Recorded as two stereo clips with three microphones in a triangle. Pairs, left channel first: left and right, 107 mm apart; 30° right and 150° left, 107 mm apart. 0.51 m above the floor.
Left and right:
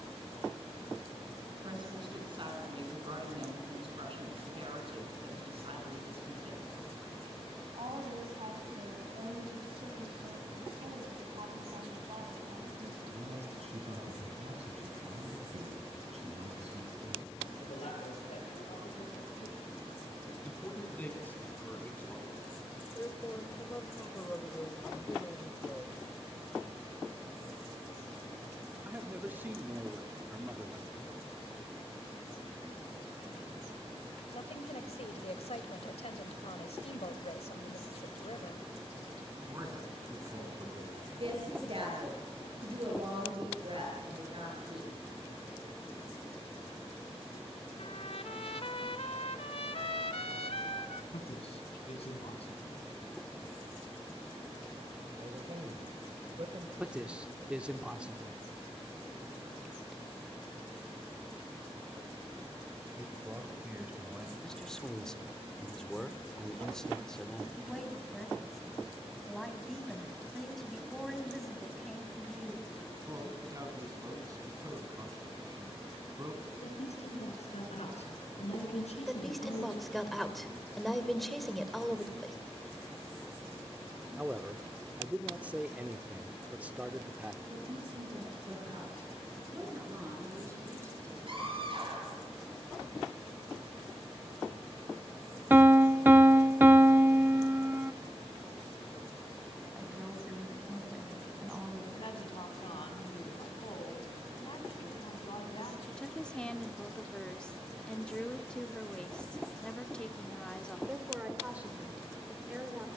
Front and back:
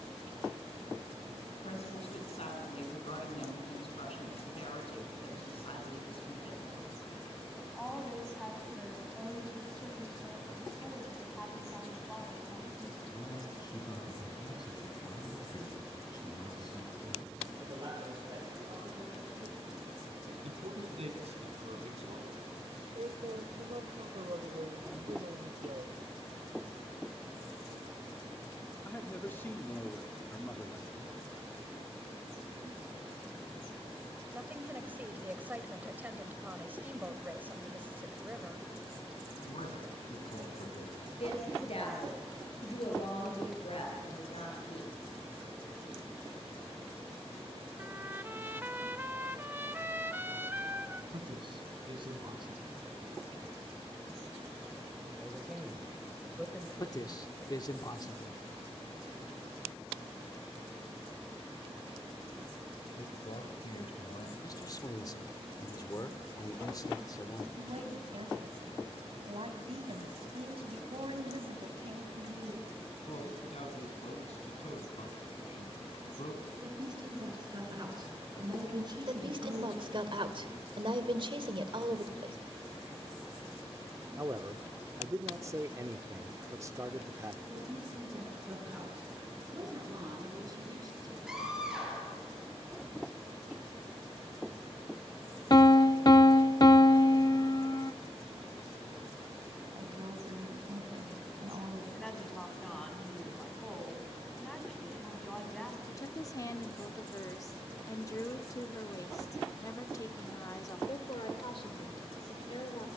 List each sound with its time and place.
1.5 s a woman speaking: 45° right, 6.5 m; by 6.8 s 65° right, 7.5 m
7.8 s a woman speaking: 115° right, 3 m
13.1 s a man speaking: 80° right, 5 m
17.6 s a man speaking: 95° left, 8.5 m
20.4 s a man speaking: 165° left, 6 m
22.9 s a man speaking: 160° left, 1.7 m
28.9 s a man speaking: 55° right, 1.3 m
34.3 s a woman speaking: 80° left, 1.9 m
39.5 s a man speaking: 30° right, 6.5 m
41.2 s a woman speaking: 55° right, 10 m
47.8 s a trumpet: 85° left, 1.2 m
51.1 s a man speaking: 110° left, 4 m
55.2 s a man speaking: 125° right, 1.9 m
56.8 s a man speaking: 15° right, 1.3 m
63.0 s a man speaking: 15° right, 2 m
64.4 s a man speaking: 10° left, 1.8 m
67.6 s a woman speaking: straight behind, 3.5 m
73.1 s a man speaking: 35° right, 4.5 m
76.6 s a woman speaking: 100° left, 7 m
79.1 s a woman speaking: straight behind, 2 m
84.2 s a man speaking: 160° right, 1.1 m
87.5 s a woman speaking: 130° right, 6 m
89.5 s a woman speaking: 155° right, 6.5 m
91.3 s a scream: 125° right, 9.5 m
95.5 s a piano: 30° right, 0.5 m
99.7 s a woman speaking: 170° right, 3.5 m
101.9 s a woman speaking: 55° left, 5 m
105.9 s a woman speaking: 15° left, 1.0 m
110.9 s a woman speaking: 15° right, 1.9 m